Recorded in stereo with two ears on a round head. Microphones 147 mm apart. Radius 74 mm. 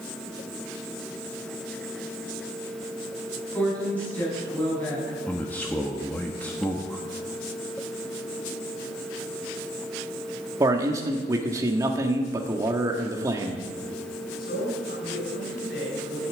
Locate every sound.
3.5 s a woman speaking: 10° left (ahead or behind), 7 m
5.3 s a man speaking: 10° left (ahead or behind), 1.1 m
10.6 s a man speaking: 20° right (ahead or behind), 1.5 m
14.4 s a man speaking: 60° left (ahead or behind), 7.5 m